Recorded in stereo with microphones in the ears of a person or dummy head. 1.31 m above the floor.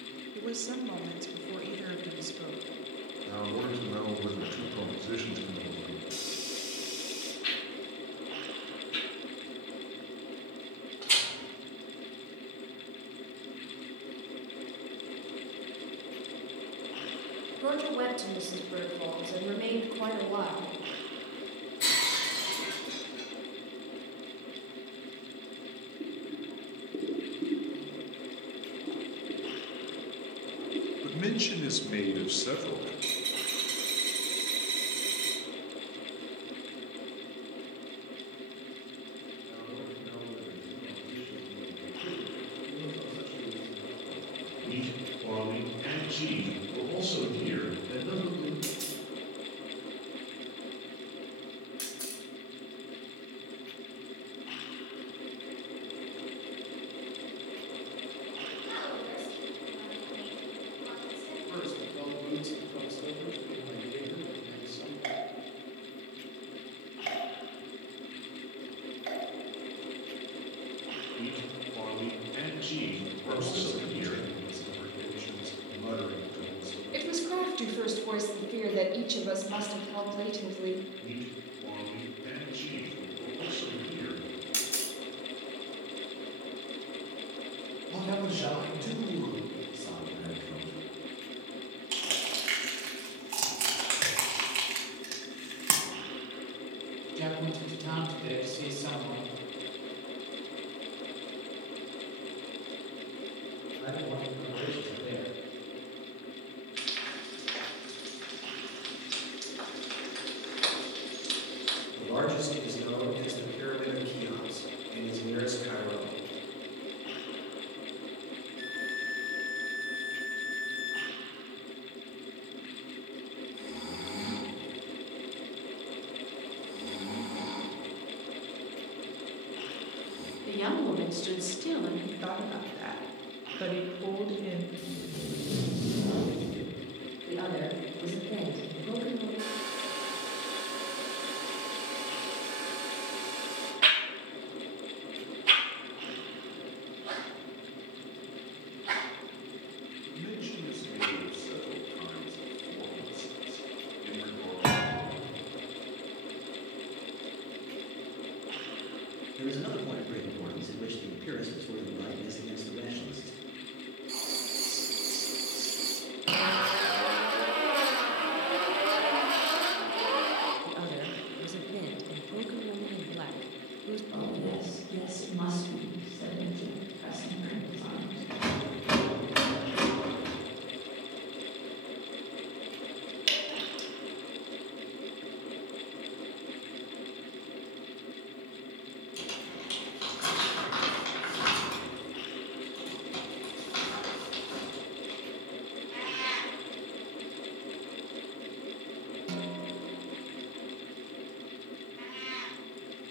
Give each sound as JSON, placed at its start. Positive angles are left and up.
{"t": 0.3, "sound": "a woman speaking", "side_deg": -75, "distance_m": 0.6}
{"t": 3.2, "sound": "a man speaking", "side_deg": -70, "distance_m": 0.9}
{"t": 6.1, "sound": "a hiss", "side_deg": 60, "distance_m": 1.1}
{"t": 7.4, "sound": "a whoosh", "side_deg": 75, "distance_m": 1.4}
{"t": 11.0, "sound": "tearing paper", "side_deg": 10, "distance_m": 1.9}
{"t": 17.6, "sound": "a woman speaking", "side_deg": -65, "distance_m": 0.8}
{"t": 21.8, "sound": "breaking glass", "side_deg": 55, "distance_m": 2.0}
{"t": 26.0, "sound": "boiling", "side_deg": 5, "distance_m": 0.6}
{"t": 31.0, "sound": "a man speaking", "side_deg": 50, "distance_m": 0.6}
{"t": 33.0, "sound": "a dropped coin", "side_deg": -25, "distance_m": 0.8}
{"t": 39.4, "sound": "a man speaking", "side_deg": 70, "distance_m": 0.9}
{"t": 44.6, "sound": "a man speaking", "side_deg": 70, "distance_m": 2.5}
{"t": 48.6, "sound": "a camera shutter", "side_deg": 0, "distance_m": 2.0}
{"t": 51.8, "sound": "a camera shutter", "side_deg": 15, "distance_m": 0.6}
{"t": 58.6, "sound": "a woman speaking", "side_deg": 80, "distance_m": 1.3}
{"t": 61.5, "sound": "a man speaking", "side_deg": 60, "distance_m": 1.5}
{"t": 65.0, "sound": "a pop", "side_deg": -70, "distance_m": 1.7}
{"t": 71.2, "sound": "a man speaking", "side_deg": 25, "distance_m": 0.8}
{"t": 73.3, "sound": "a man speaking", "side_deg": 45, "distance_m": 1.0}
{"t": 76.9, "sound": "a woman speaking", "side_deg": -25, "distance_m": 1.0}
{"t": 81.0, "sound": "a man speaking", "side_deg": 20, "distance_m": 1.8}
{"t": 84.5, "sound": "a camera shutter", "side_deg": 10, "distance_m": 0.9}
{"t": 87.9, "sound": "a man speaking", "side_deg": 30, "distance_m": 2.5}
{"t": 91.9, "sound": "crushing", "side_deg": -35, "distance_m": 0.7}
{"t": 97.2, "sound": "a man speaking", "side_deg": -50, "distance_m": 1.8}
{"t": 103.8, "sound": "a man speaking", "side_deg": 75, "distance_m": 2.5}
{"t": 106.8, "sound": "frying", "side_deg": 0, "distance_m": 2.0}
{"t": 112.0, "sound": "a man speaking", "side_deg": 85, "distance_m": 2.0}
{"t": 118.6, "sound": "a violin", "side_deg": 70, "distance_m": 0.5}
{"t": 123.5, "sound": "snoring", "side_deg": 45, "distance_m": 1.1}
{"t": 130.5, "sound": "a woman speaking", "side_deg": 60, "distance_m": 1.1}
{"t": 132.0, "sound": "a woman speaking", "side_deg": 0, "distance_m": 0.7}
{"t": 134.8, "sound": "tape being pulled", "side_deg": 70, "distance_m": 0.9}
{"t": 137.3, "sound": "a woman speaking", "side_deg": 15, "distance_m": 1.6}
{"t": 139.4, "sound": "a hair dryer", "side_deg": -45, "distance_m": 1.5}
{"t": 143.8, "sound": "a whoosh", "side_deg": -45, "distance_m": 0.8}
{"t": 150.1, "sound": "a man speaking", "side_deg": 30, "distance_m": 0.8}
{"t": 154.6, "sound": "a thud", "side_deg": -50, "distance_m": 1.9}
{"t": 159.4, "sound": "a man speaking", "side_deg": 15, "distance_m": 0.8}
{"t": 164.1, "sound": "writing", "side_deg": -70, "distance_m": 1.3}
{"t": 166.3, "sound": "a zipper", "side_deg": -35, "distance_m": 0.5}
{"t": 170.7, "sound": "a woman speaking", "side_deg": -65, "distance_m": 0.5}
{"t": 174.1, "sound": "a woman speaking", "side_deg": 75, "distance_m": 1.9}
{"t": 178.3, "sound": "a rattle", "side_deg": 5, "distance_m": 1.0}
{"t": 183.3, "sound": "dripping", "side_deg": -60, "distance_m": 1.7}
{"t": 189.2, "sound": "crumpling", "side_deg": 60, "distance_m": 1.4}
{"t": 195.9, "sound": "a cat meowing", "side_deg": 5, "distance_m": 2.0}
{"t": 199.3, "sound": "a guitar", "side_deg": -70, "distance_m": 0.6}
{"t": 202.0, "sound": "a cat meowing", "side_deg": 10, "distance_m": 1.6}